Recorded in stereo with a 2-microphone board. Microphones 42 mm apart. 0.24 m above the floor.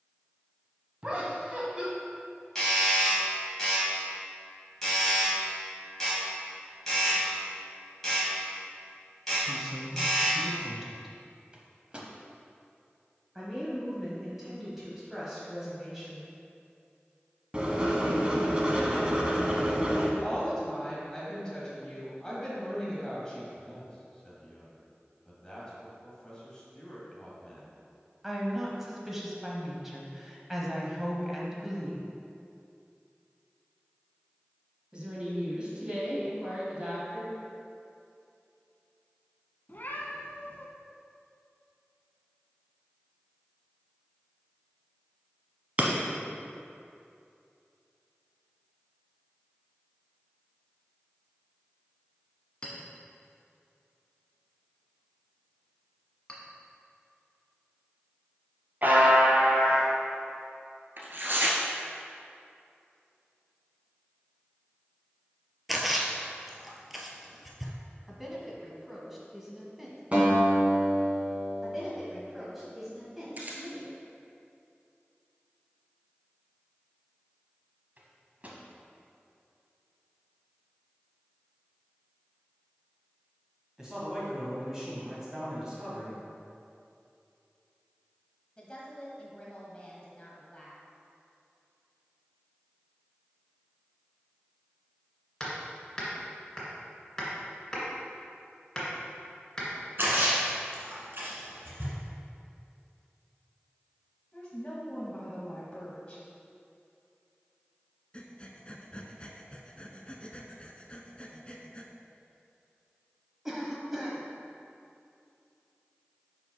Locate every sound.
1.0 s laughter: 25° right (ahead or behind), 1.3 m
2.5 s a doorbell: 10° left (ahead or behind), 2 m
9.5 s a woman speaking: 10° right (ahead or behind), 1.0 m
11.5 s a microwave: 25° right (ahead or behind), 0.8 m
13.3 s a woman speaking: 5° right (ahead or behind), 1.3 m
17.5 s writing: 25° right (ahead or behind), 0.8 m
20.2 s a woman speaking: 15° left (ahead or behind), 1.6 m
23.5 s a man speaking: 15° left (ahead or behind), 1.6 m
28.2 s a woman speaking: 10° right (ahead or behind), 1.0 m
34.9 s a woman speaking: 25° right (ahead or behind), 1.7 m
39.7 s a cat meowing: 50° left (ahead or behind), 0.6 m
45.8 s breaking glass: 35° right (ahead or behind), 0.9 m
52.6 s a clink: 20° left (ahead or behind), 1.4 m
58.8 s a buzzer: 45° right (ahead or behind), 1.2 m
61.0 s tearing paper: 55° right (ahead or behind), 1.0 m
65.7 s a splash: 5° right (ahead or behind), 0.7 m
68.1 s a woman speaking: 5° right (ahead or behind), 1.3 m
70.1 s a guitar: 35° right (ahead or behind), 1.9 m
71.6 s a woman speaking: 5° right (ahead or behind), 1.5 m
73.4 s a camera shutter: 45° right (ahead or behind), 1.2 m
78.0 s a microwave: 40° right (ahead or behind), 1.0 m
83.8 s a man speaking: 15° right (ahead or behind), 1.6 m
88.6 s a woman speaking: 25° left (ahead or behind), 1.3 m
95.4 s hammering: 15° left (ahead or behind), 2.0 m
100.0 s a splash: 60° right (ahead or behind), 1.7 m
104.3 s a woman speaking: 20° left (ahead or behind), 1.2 m
108.1 s breathing: 30° left (ahead or behind), 0.6 m
113.5 s a cough: 10° right (ahead or behind), 1.2 m